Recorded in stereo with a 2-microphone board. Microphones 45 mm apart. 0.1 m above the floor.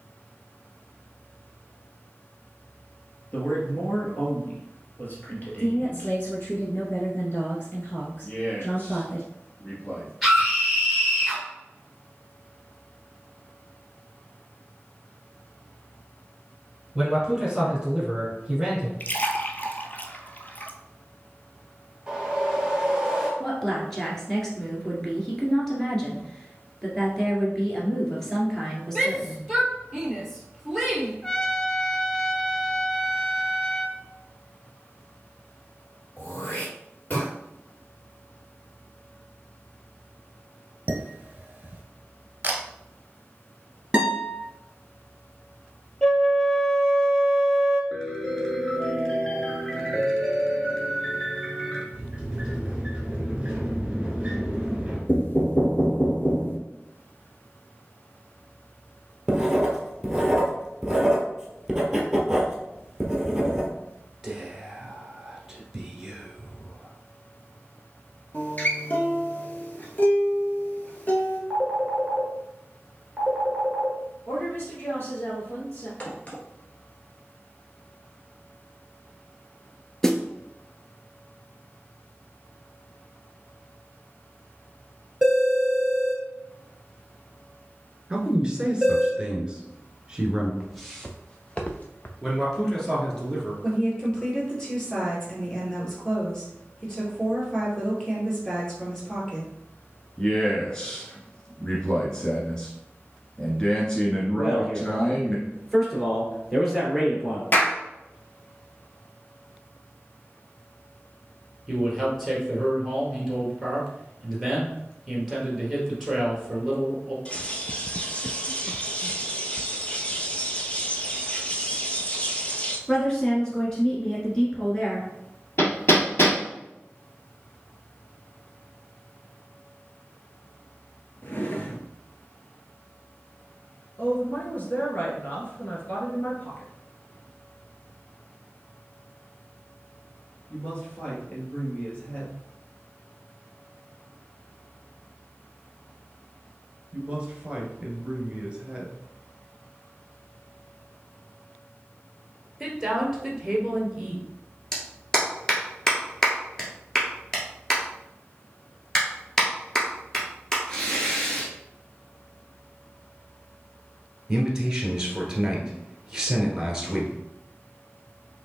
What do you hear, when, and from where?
3.3 s a man speaking: 40° left (ahead or behind), 2 m
5.6 s a woman speaking: 50° left (ahead or behind), 1.6 m
8.2 s a man speaking: 30° left (ahead or behind), 2.5 m
10.2 s a scream: 5° left (ahead or behind), 2 m
16.9 s a man speaking: 10° right (ahead or behind), 2.5 m
19.0 s a splash: 40° left (ahead or behind), 0.6 m
22.1 s a whoosh: 10° right (ahead or behind), 2.0 m
23.4 s a woman speaking: 10° left (ahead or behind), 1.6 m
28.9 s a shout: 5° left (ahead or behind), 2.0 m
31.2 s a trumpet: 15° left (ahead or behind), 0.5 m
36.2 s throat clearing: 40° left (ahead or behind), 2.5 m
40.9 s dishes clattering: 35° right (ahead or behind), 1.0 m
42.4 s a camera shutter: 40° right (ahead or behind), 1.0 m
43.9 s a guitar: 15° right (ahead or behind), 1.9 m
46.0 s a flute: 15° left (ahead or behind), 0.5 m
47.9 s a piano: 15° left (ahead or behind), 1.2 m
51.9 s a sliding door: 20° right (ahead or behind), 1.7 m
55.1 s knocking: 40° left (ahead or behind), 1.1 m
59.3 s writing: 15° right (ahead or behind), 1.1 m
64.2 s whispering: 10° right (ahead or behind), 1.5 m
68.3 s a guitar: 40° left (ahead or behind), 1.0 m
71.5 s a phone ringing: 15° right (ahead or behind), 1.3 m
74.3 s a woman speaking: 50° left (ahead or behind), 2 m
76.0 s a crack: 30° left (ahead or behind), 1.5 m
80.0 s a snare drum: 10° left (ahead or behind), 0.7 m
85.2 s a phone ringing: 10° right (ahead or behind), 1.6 m
88.1 s a man speaking: 20° right (ahead or behind), 1.1 m
90.6 s footsteps: centre (ahead or behind), 1.1 m; by 92.1 s 50° left (ahead or behind), 0.9 m
92.2 s a man speaking: 10° left (ahead or behind), 1.7 m
93.6 s a woman speaking: 10° left (ahead or behind), 2.5 m
100.2 s a man speaking: 20° left (ahead or behind), 1.1 m
104.4 s a man speaking: 5° left (ahead or behind), 1.9 m
107.5 s a clap: 45° left (ahead or behind), 1.9 m
111.7 s a man speaking: 5° left (ahead or behind), 2.5 m
117.2 s a bird: 30° left (ahead or behind), 0.6 m
122.9 s a woman speaking: 15° left (ahead or behind), 1.1 m
125.6 s hammering: 60° left (ahead or behind), 1.8 m
131.2 s a drawer: 45° left (ahead or behind), 0.9 m
134.0 s a woman speaking: 35° left (ahead or behind), 1.6 m
140.5 s a man speaking: 30° left (ahead or behind), 2 m
146.9 s a man speaking: 25° right (ahead or behind), 1.2 m
152.6 s a woman speaking: 5° right (ahead or behind), 1.6 m
154.7 s a clap: 10° left (ahead or behind), 1.6 m
160.7 s tearing paper: 15° left (ahead or behind), 1.6 m
164.3 s a man speaking: 10° right (ahead or behind), 1.4 m